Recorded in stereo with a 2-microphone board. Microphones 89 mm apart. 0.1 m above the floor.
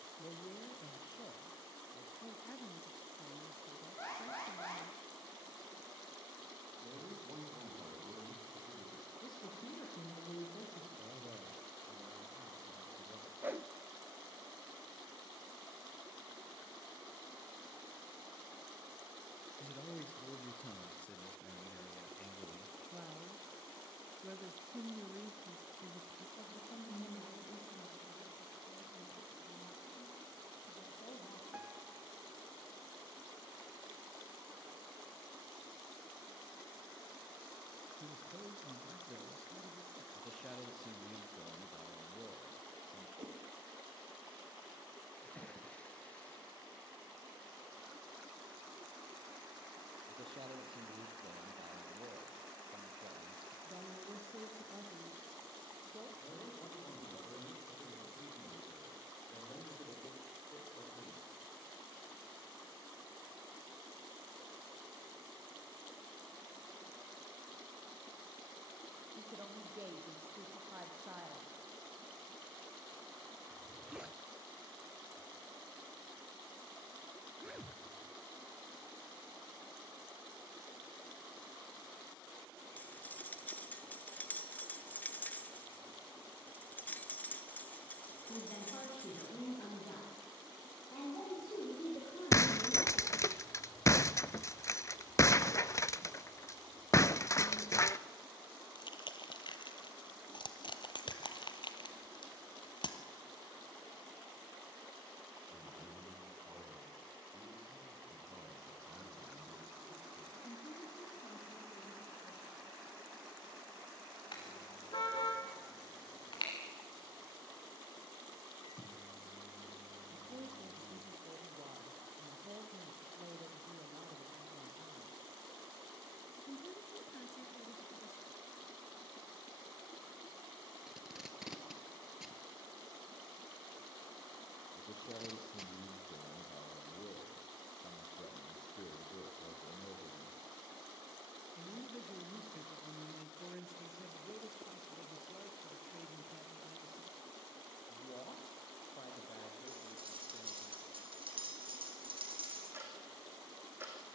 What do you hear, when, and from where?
0.2 s a man speaking: 35° left (ahead or behind), 1.4 m; by 2.1 s 65° left (ahead or behind), 2.5 m
2.2 s a woman speaking: 20° left (ahead or behind), 1.2 m
4.0 s an alarm: 30° left (ahead or behind), 9.5 m
6.8 s a man speaking: 35° right (ahead or behind), 6 m
9.2 s a woman speaking: 50° left (ahead or behind), 4 m
11.0 s a man speaking: 40° right (ahead or behind), 3.5 m
13.4 s a whoosh: 25° right (ahead or behind), 0.7 m
19.6 s a man speaking: 15° left (ahead or behind), 1.6 m
22.9 s a woman speaking: 10° right (ahead or behind), 1.4 m
26.4 s a woman speaking: 65° left (ahead or behind), 4 m
31.5 s a piano: 20° right (ahead or behind), 0.6 m
38.0 s a man speaking: 35° right (ahead or behind), 1.7 m
40.1 s a man speaking: centre (ahead or behind), 1.9 m
43.2 s a whoosh: 60° right (ahead or behind), 4.5 m
45.1 s a splash: 15° left (ahead or behind), 1.2 m
50.1 s a man speaking: 65° right (ahead or behind), 2.5 m
53.6 s a woman speaking: 30° right (ahead or behind), 3.5 m
56.2 s a man speaking: 30° left (ahead or behind), 9.5 m
69.2 s a woman speaking: 25° right (ahead or behind), 3.5 m
73.5 s a zipper: 10° right (ahead or behind), 0.6 m
82.8 s cutlery clinking: 20° left (ahead or behind), 0.8 m
88.3 s a woman speaking: 35° left (ahead or behind), 7.5 m
92.3 s breaking glass: 35° left (ahead or behind), 0.6 m
98.8 s crushing: 60° left (ahead or behind), 1.6 m
105.5 s a man speaking: 20° right (ahead or behind), 9.5 m
110.3 s a woman speaking: 70° left (ahead or behind), 5.5 m
114.3 s a car horn: 60° left (ahead or behind), 4.5 m
118.6 s a microwave: 60° left (ahead or behind), 2 m
120.1 s a woman speaking: 60° right (ahead or behind), 2.5 m
126.4 s a woman speaking: 30° left (ahead or behind), 1.7 m
130.9 s tape being pulled: 5° right (ahead or behind), 2.0 m
134.8 s a man speaking: 55° left (ahead or behind), 3 m
141.6 s a man speaking: 5° right (ahead or behind), 1.7 m
147.9 s a man speaking: 60° left (ahead or behind), 4 m
149.7 s cutlery clinking: 75° right (ahead or behind), 3 m
152.7 s ticking: 25° right (ahead or behind), 3.5 m